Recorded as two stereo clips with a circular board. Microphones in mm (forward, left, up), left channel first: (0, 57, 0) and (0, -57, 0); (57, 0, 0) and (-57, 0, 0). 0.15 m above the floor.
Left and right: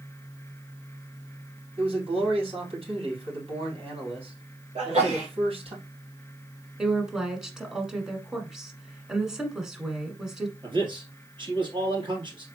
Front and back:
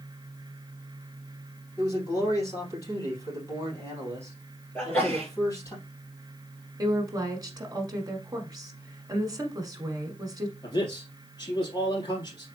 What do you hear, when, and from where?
1.8 s a man speaking: 55° right, 4 m
4.8 s a sneeze: 65° right, 2.5 m
6.8 s a woman speaking: 170° right, 1.3 m
10.6 s a man speaking: 50° right, 3 m